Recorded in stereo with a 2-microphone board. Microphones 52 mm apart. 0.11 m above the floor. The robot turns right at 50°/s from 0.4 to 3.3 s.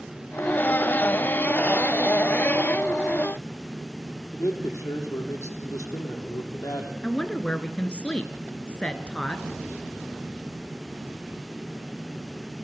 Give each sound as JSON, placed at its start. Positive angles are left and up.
{"t": 4.3, "sound": "a man speaking", "side_deg": 70, "distance_m": 4.0}
{"t": 7.0, "sound": "a woman speaking", "side_deg": 20, "distance_m": 1.3}